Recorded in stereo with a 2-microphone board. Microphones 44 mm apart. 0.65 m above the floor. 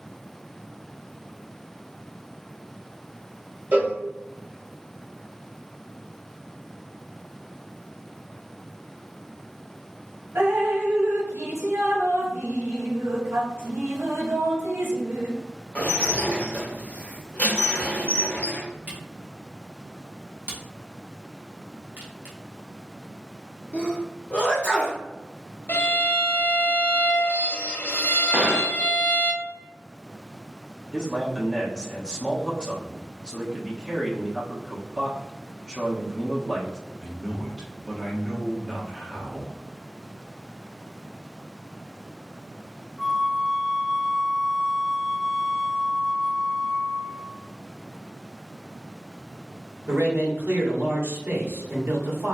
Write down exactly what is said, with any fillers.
Captive dans tes yeux. His lamp and nets had small hooks on them, so they could be carried in the upper coat pocket, showing a gleam of light. I know it, but I know not how. The Red Men cleared a large space and built a fire.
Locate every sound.
3.7 s a cowbell: 40° right (ahead or behind), 0.9 m
10.3 s dripping: 65° right (ahead or behind), 1.5 m
15.8 s dishes clattering: 40° left (ahead or behind), 1.5 m
18.9 s a camera shutter: 40° right (ahead or behind), 1.1 m
23.7 s a sneeze: 35° left (ahead or behind), 1.8 m
25.7 s a violin: 50° left (ahead or behind), 0.6 m
28.3 s a gunshot: 35° right (ahead or behind), 0.6 m
30.9 s a man speaking: 25° left (ahead or behind), 1.2 m
37.0 s a man speaking: 15° right (ahead or behind), 1.2 m
43.0 s a flute: 5° left (ahead or behind), 1.7 m
49.9 s a man speaking: 55° right (ahead or behind), 1.6 m